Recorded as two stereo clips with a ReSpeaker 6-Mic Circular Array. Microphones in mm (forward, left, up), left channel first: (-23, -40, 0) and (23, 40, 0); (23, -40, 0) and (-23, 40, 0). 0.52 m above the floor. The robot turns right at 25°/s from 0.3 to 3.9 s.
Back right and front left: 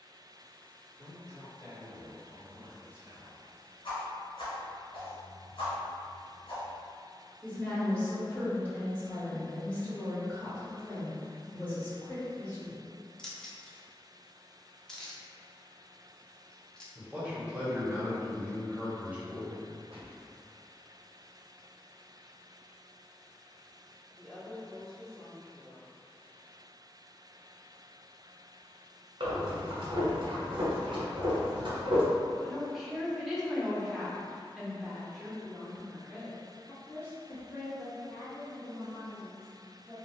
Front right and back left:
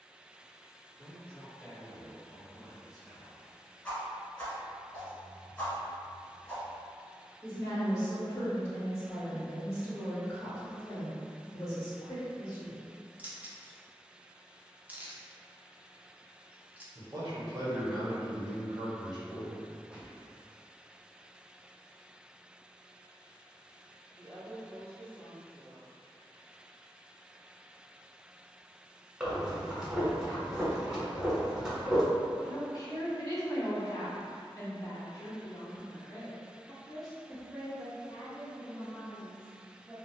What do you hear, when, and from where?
1.0 s a man speaking: 20° right, 1.2 m; by 3.4 s 40° left, 1.2 m
3.9 s a whoosh: 135° right, 1.3 m
7.4 s a woman speaking: 65° right, 1.2 m
13.2 s keys jangling: 170° left, 0.6 m
16.9 s a man speaking: 125° left, 0.9 m
19.9 s a gunshot: 45° left, 0.6 m
24.2 s a woman speaking: 155° left, 0.9 m
29.2 s breathing: 40° left, 1.2 m
32.4 s a woman speaking: 25° right, 1.0 m
36.7 s a woman speaking: 150° right, 0.8 m